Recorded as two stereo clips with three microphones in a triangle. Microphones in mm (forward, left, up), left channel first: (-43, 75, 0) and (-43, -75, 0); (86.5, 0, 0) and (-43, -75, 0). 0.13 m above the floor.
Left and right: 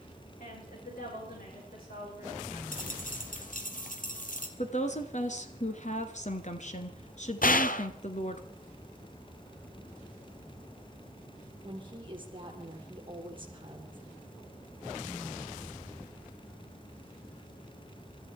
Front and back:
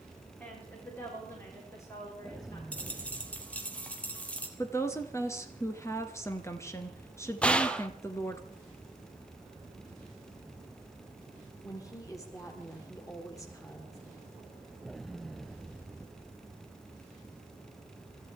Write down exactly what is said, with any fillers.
And if the devil's in it, if the solid road. But those of us who have some gumption should really thank the Lord. When he is that near, he always comes.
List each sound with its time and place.
0.4 s a woman speaking: 110° left, 7.5 m; by 2.6 s 95° left, 7.5 m
2.7 s a dropped coin: 110° left, 1.9 m
4.6 s a woman speaking: 95° left, 1.6 m
7.4 s a gunshot: 110° left, 0.7 m
11.6 s a woman speaking: 35° right, 3.5 m